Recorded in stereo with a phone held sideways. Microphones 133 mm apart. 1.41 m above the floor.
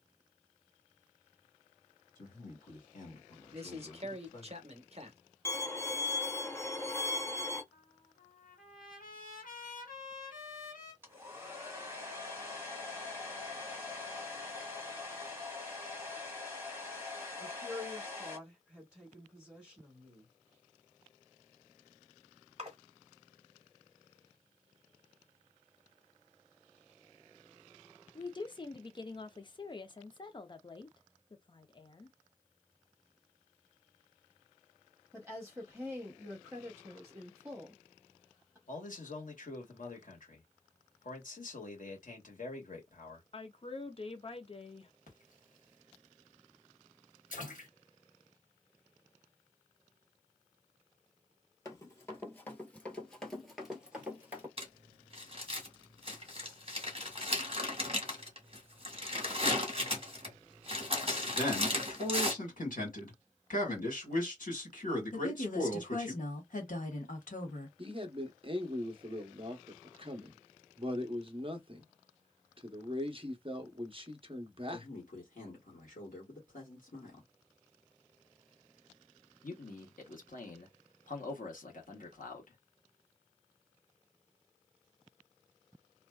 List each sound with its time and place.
2.1 s a man speaking: 75° left (ahead or behind), 1.3 m
3.5 s a man speaking: 50° right (ahead or behind), 0.9 m
5.5 s a violin: 20° left (ahead or behind), 0.8 m
7.7 s a trumpet: 80° left, 1.4 m
11.0 s a hair dryer: 15° right (ahead or behind), 1.3 m
17.4 s a woman speaking: 5° left (ahead or behind), 1.4 m
22.6 s a splash: 45° right (ahead or behind), 1.2 m
28.1 s a woman speaking: 35° left (ahead or behind), 0.5 m
35.1 s a woman speaking: 10° right (ahead or behind), 1.1 m
38.7 s a man speaking: 70° left (ahead or behind), 1.2 m
43.3 s a woman speaking: 40° left (ahead or behind), 0.6 m
45.1 s a splash: 70° left (ahead or behind), 1.3 m
51.6 s running footsteps: 25° left (ahead or behind), 1.6 m; by 54.5 s 15° right (ahead or behind), 1.6 m
54.6 s crumpling: 45° right (ahead or behind), 1.1 m
61.3 s a man speaking: 80° left, 1.5 m
65.1 s a woman speaking: 70° left (ahead or behind), 1.3 m
67.8 s a man speaking: 40° right (ahead or behind), 0.7 m
74.7 s a man speaking: 85° left, 1.2 m
79.4 s a man speaking: 75° left (ahead or behind), 1.0 m